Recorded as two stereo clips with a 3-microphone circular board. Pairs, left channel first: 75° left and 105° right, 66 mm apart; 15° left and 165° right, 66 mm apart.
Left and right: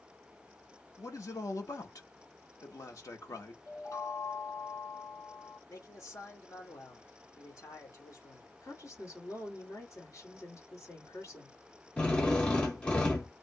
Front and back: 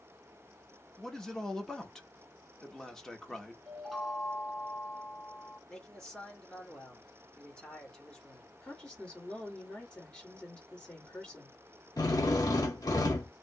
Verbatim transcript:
What is it all about? At last I cried. Making a sign to Manuel, he retired to his room. Consciousness alone unites actions into the same person.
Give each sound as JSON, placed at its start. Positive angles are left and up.
{"t": 1.0, "sound": "a man speaking", "azimuth_deg": 100, "distance_m": 1.1}
{"t": 3.6, "sound": "a chime", "azimuth_deg": 105, "distance_m": 1.4}
{"t": 5.7, "sound": "a man speaking", "azimuth_deg": 90, "distance_m": 1.8}
{"t": 8.6, "sound": "a woman speaking", "azimuth_deg": 85, "distance_m": 2.0}
{"t": 12.0, "sound": "a drill", "azimuth_deg": 0, "distance_m": 1.1}